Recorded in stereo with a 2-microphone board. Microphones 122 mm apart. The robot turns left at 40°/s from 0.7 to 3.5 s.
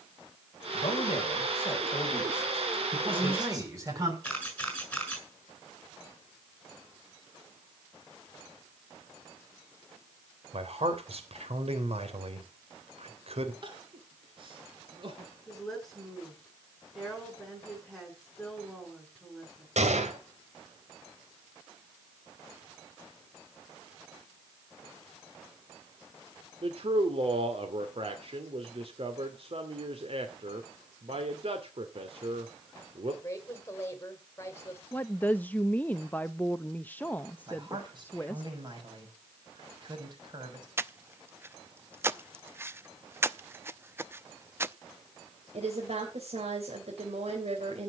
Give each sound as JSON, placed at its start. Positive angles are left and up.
{"t": 0.7, "sound": "a man speaking", "azimuth_deg": 80, "distance_m": 4.5}
{"t": 2.9, "sound": "a man speaking", "side_deg": -50, "distance_m": 7.0}
{"t": 4.2, "sound": "a camera shutter", "side_deg": 15, "distance_m": 6.0}
{"t": 10.5, "sound": "a man speaking", "side_deg": -60, "distance_m": 3.0}
{"t": 13.6, "sound": "crying", "side_deg": -45, "distance_m": 3.0}
{"t": 15.5, "sound": "a woman speaking", "side_deg": 5, "distance_m": 8.5}
{"t": 19.8, "sound": "a gunshot", "side_deg": -75, "distance_m": 3.0}
{"t": 26.6, "sound": "a man speaking", "side_deg": -55, "distance_m": 2.0}
{"t": 33.2, "sound": "a woman speaking", "side_deg": 25, "distance_m": 3.0}
{"t": 34.9, "sound": "a woman speaking", "side_deg": 15, "distance_m": 0.5}
{"t": 37.5, "sound": "a man speaking", "side_deg": -40, "distance_m": 6.5}
{"t": 40.8, "sound": "breathing", "side_deg": -20, "distance_m": 0.6}
{"t": 45.5, "sound": "a woman speaking", "side_deg": -65, "distance_m": 3.5}